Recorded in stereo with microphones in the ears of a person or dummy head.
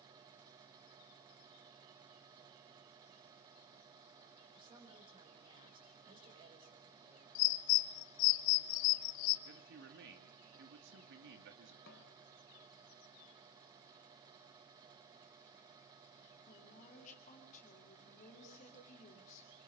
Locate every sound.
4.5 s a woman speaking: 30° right (ahead or behind), 5 m
7.3 s a bird: 75° left (ahead or behind), 1.4 m
9.4 s a man speaking: 65° right (ahead or behind), 2.5 m
11.9 s a snare drum: 65° left (ahead or behind), 3 m
16.5 s a woman speaking: 40° left (ahead or behind), 4 m